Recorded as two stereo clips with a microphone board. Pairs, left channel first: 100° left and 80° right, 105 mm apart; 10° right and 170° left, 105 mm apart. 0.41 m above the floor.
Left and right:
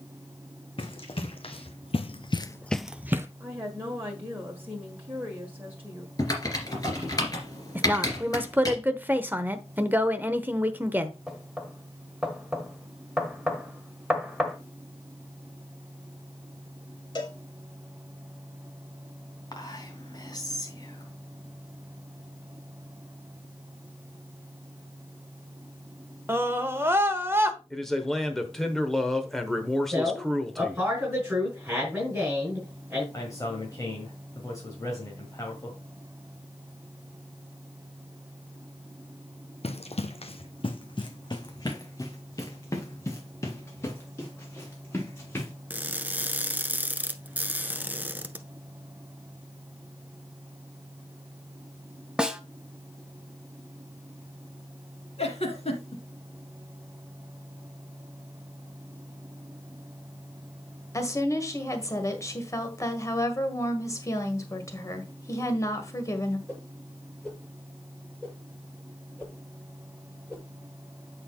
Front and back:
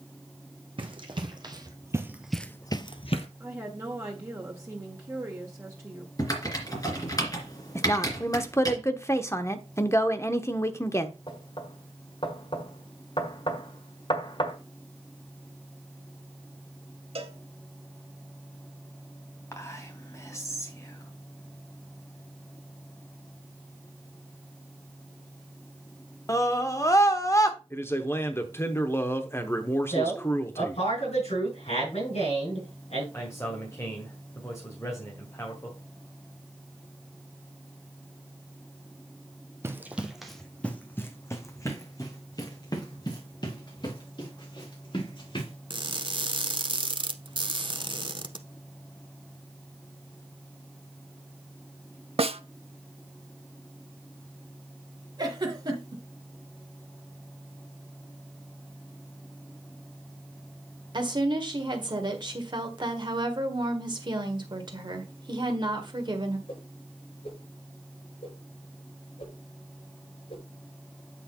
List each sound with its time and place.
0.8 s running footsteps: 135° left, 1.6 m; by 3.3 s 10° right, 0.8 m
3.4 s a woman speaking: 140° right, 1.5 m
6.2 s typing on a keyboard: 45° left, 2.5 m
7.8 s a woman speaking: 30° right, 0.8 m
11.3 s knocking: 5° left, 1.5 m
17.1 s a cowbell: 150° left, 1.2 m
19.5 s whispering: 50° left, 3 m
26.3 s a scream: 35° right, 1.2 m
27.7 s a man speaking: 20° left, 0.9 m
29.9 s a man speaking: 5° right, 5.5 m
33.1 s a man speaking: 50° left, 1.7 m
39.6 s running footsteps: 105° left, 0.9 m; by 45.5 s 30° left, 4.5 m
45.7 s crushing: 150° right, 0.7 m
52.2 s a snare drum: 160° right, 0.6 m
55.2 s a giggle: 120° left, 1.6 m
60.9 s a woman speaking: 150° left, 1.6 m
66.5 s a whoosh: 20° left, 6 m